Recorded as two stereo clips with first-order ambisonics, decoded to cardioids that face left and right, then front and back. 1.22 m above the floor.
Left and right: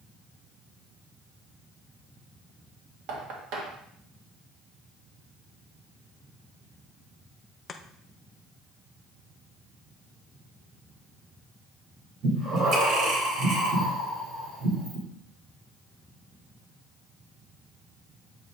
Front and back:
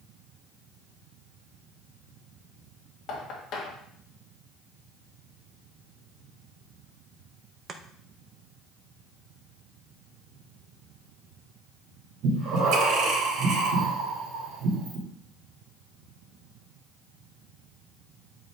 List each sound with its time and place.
3.1 s knocking: 50° right, 1.7 m
7.7 s chopping: 135° left, 0.6 m
12.2 s breathing: 135° right, 3.5 m